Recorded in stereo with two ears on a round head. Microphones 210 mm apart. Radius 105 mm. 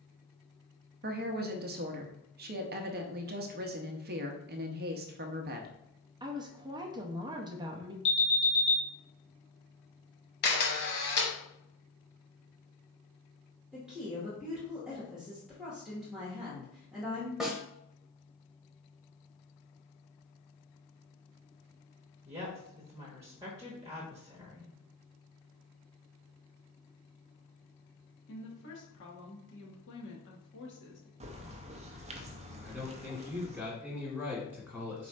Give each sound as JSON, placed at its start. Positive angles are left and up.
{"t": 1.0, "sound": "a woman speaking", "side_deg": -40, "distance_m": 0.6}
{"t": 6.2, "sound": "a woman speaking", "side_deg": -20, "distance_m": 0.5}
{"t": 8.1, "sound": "an alarm", "side_deg": 60, "distance_m": 1.0}
{"t": 10.4, "sound": "a camera shutter", "side_deg": 45, "distance_m": 1.2}
{"t": 13.7, "sound": "a woman speaking", "side_deg": 0, "distance_m": 1.1}
{"t": 17.4, "sound": "a snare drum", "side_deg": 0, "distance_m": 0.9}
{"t": 22.2, "sound": "a woman speaking", "side_deg": -15, "distance_m": 1.0}
{"t": 28.3, "sound": "a woman speaking", "side_deg": 55, "distance_m": 1.3}
{"t": 31.2, "sound": "a bird", "side_deg": -25, "distance_m": 0.5}
{"t": 32.6, "sound": "a man speaking", "side_deg": 5, "distance_m": 1.5}